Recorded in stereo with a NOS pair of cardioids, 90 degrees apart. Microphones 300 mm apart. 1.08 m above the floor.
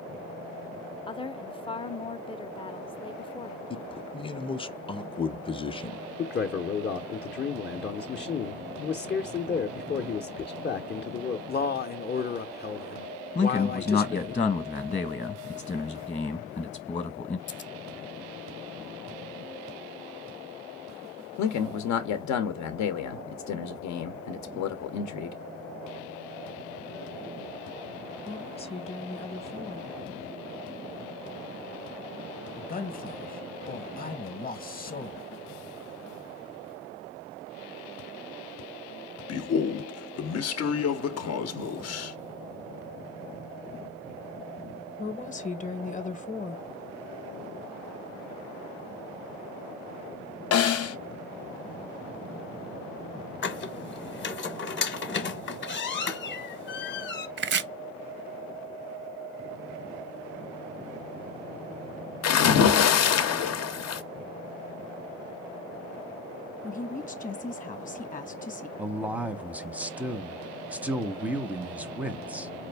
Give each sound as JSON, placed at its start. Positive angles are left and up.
{"t": 1.1, "sound": "a woman speaking", "azimuth_deg": 20, "distance_m": 0.5}
{"t": 3.7, "sound": "a man speaking", "azimuth_deg": 20, "distance_m": 0.5}
{"t": 6.2, "sound": "a man speaking", "azimuth_deg": 35, "distance_m": 0.6}
{"t": 11.5, "sound": "a man speaking", "azimuth_deg": 35, "distance_m": 0.6}
{"t": 13.3, "sound": "a man speaking", "azimuth_deg": 25, "distance_m": 1.0}
{"t": 17.5, "sound": "scissors", "azimuth_deg": 40, "distance_m": 0.7}
{"t": 21.4, "sound": "a man speaking", "azimuth_deg": 70, "distance_m": 0.6}
{"t": 28.2, "sound": "a woman speaking", "azimuth_deg": 20, "distance_m": 0.8}
{"t": 32.5, "sound": "a man speaking", "azimuth_deg": 30, "distance_m": 0.9}
{"t": 39.3, "sound": "a man speaking", "azimuth_deg": 55, "distance_m": 0.6}
{"t": 45.0, "sound": "a woman speaking", "azimuth_deg": 25, "distance_m": 0.8}
{"t": 50.5, "sound": "a snare drum", "azimuth_deg": 55, "distance_m": 0.8}
{"t": 53.4, "sound": "a squeak", "azimuth_deg": 40, "distance_m": 0.9}
{"t": 57.4, "sound": "chopping", "azimuth_deg": -40, "distance_m": 0.6}
{"t": 62.2, "sound": "a splash", "azimuth_deg": 60, "distance_m": 0.7}
{"t": 66.6, "sound": "a woman speaking", "azimuth_deg": 25, "distance_m": 1.0}
{"t": 68.8, "sound": "a man speaking", "azimuth_deg": -5, "distance_m": 0.7}